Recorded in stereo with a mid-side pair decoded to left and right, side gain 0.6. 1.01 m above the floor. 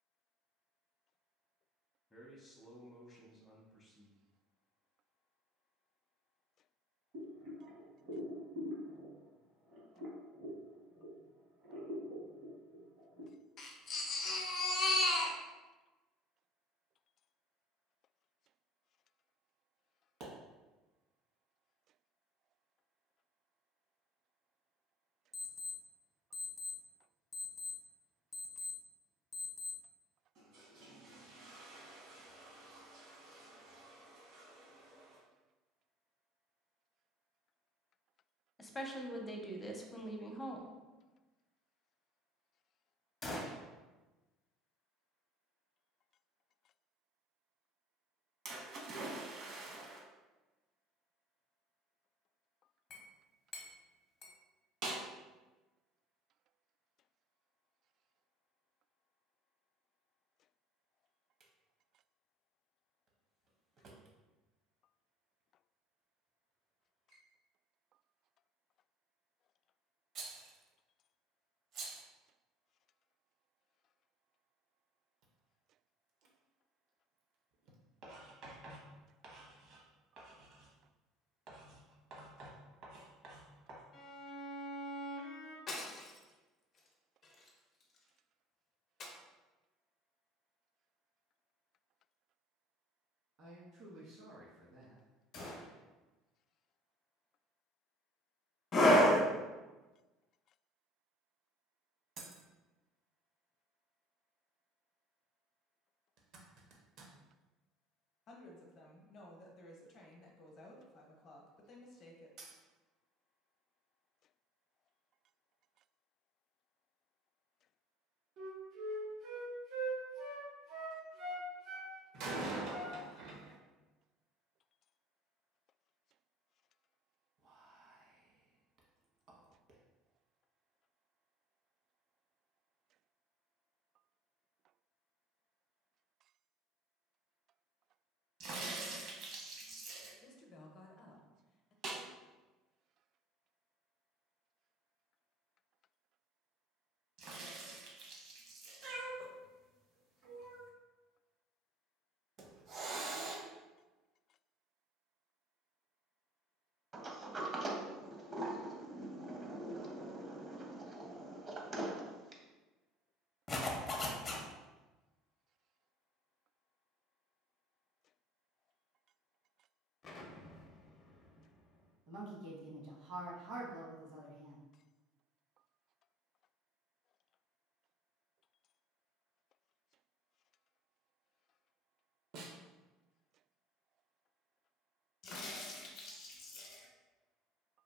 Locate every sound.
2.1 s a man speaking: 15° left, 0.5 m
7.1 s boiling: 70° right, 1.0 m
13.6 s a baby crying: 60° left, 0.5 m
20.2 s a pop: 60° right, 0.9 m
25.3 s an alarm clock: 25° left, 0.6 m
30.4 s a toilet flushing: 70° right, 1.0 m
38.6 s a woman speaking: 20° left, 0.5 m
43.2 s a gunshot: 25° left, 0.6 m
48.5 s a splash: 50° right, 0.7 m
52.9 s a clink: 45° left, 0.7 m
54.8 s a snare drum: 60° right, 0.9 m
61.4 s a drawer: 45° right, 0.6 m
70.2 s a rattle: 55° right, 0.6 m
75.2 s chewing: 70° right, 0.6 m
78.0 s writing: 60° right, 0.8 m
83.9 s a violin: 45° left, 0.7 m
85.7 s breaking glass: 45° left, 0.5 m
93.4 s a man speaking: 65° right, 1.0 m
95.3 s a gunshot: 60° left, 0.7 m
98.7 s a scream: 45° left, 0.7 m
102.2 s breaking glass: 45° right, 0.7 m
106.2 s a zipper: 60° right, 0.5 m
108.3 s a woman speaking: 50° left, 0.7 m
112.4 s a dropped coin: 65° right, 0.7 m
118.4 s a flute: 65° right, 1.1 m
122.1 s a door slam: 70° right, 0.6 m
127.4 s whispering: 55° right, 0.8 m
138.4 s a crack: 60° right, 0.8 m
140.2 s a woman speaking: 55° left, 0.6 m
141.8 s a snare drum: 50° right, 0.7 m
147.2 s a crack: 60° right, 0.8 m
148.8 s a cat meowing: 70° right, 0.7 m
152.4 s a hiss: 45° right, 0.6 m
156.9 s a sliding door: 25° right, 0.5 m
163.5 s a zipper: 30° left, 0.5 m
170.0 s an explosion: 40° left, 0.5 m
172.1 s a woman speaking: 70° right, 1.0 m
182.3 s a snare drum: 70° right, 0.6 m
185.2 s a crack: 70° left, 0.7 m